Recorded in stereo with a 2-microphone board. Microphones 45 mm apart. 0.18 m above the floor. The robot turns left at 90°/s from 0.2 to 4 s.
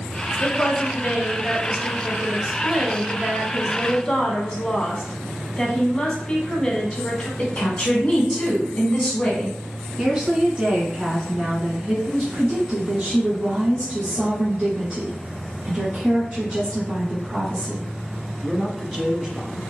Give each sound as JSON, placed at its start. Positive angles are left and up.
{"t": 0.4, "sound": "a woman speaking", "side_deg": 25, "distance_m": 1.1}
{"t": 7.4, "sound": "a woman speaking", "side_deg": 30, "distance_m": 1.3}
{"t": 10.0, "sound": "a woman speaking", "side_deg": -25, "distance_m": 2.0}
{"t": 12.1, "sound": "a woman speaking", "side_deg": -35, "distance_m": 1.7}
{"t": 18.4, "sound": "a man speaking", "side_deg": -20, "distance_m": 1.0}